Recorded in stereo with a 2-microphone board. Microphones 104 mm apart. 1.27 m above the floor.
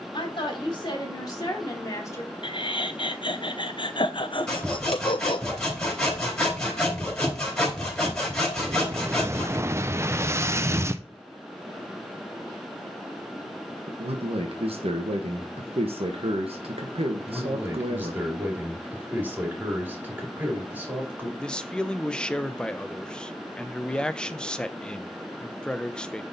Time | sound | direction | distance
0.1 | a woman speaking | 50° left (ahead or behind) | 3 m
2.4 | laughter | 50° left (ahead or behind) | 0.9 m
4.5 | sawing | 5° left (ahead or behind) | 3.5 m
8.6 | an explosion | 25° right (ahead or behind) | 0.6 m
13.9 | a man speaking | 70° right (ahead or behind) | 1.1 m
17.1 | a man speaking | 15° right (ahead or behind) | 2.5 m
21.4 | a man speaking | 10° left (ahead or behind) | 0.6 m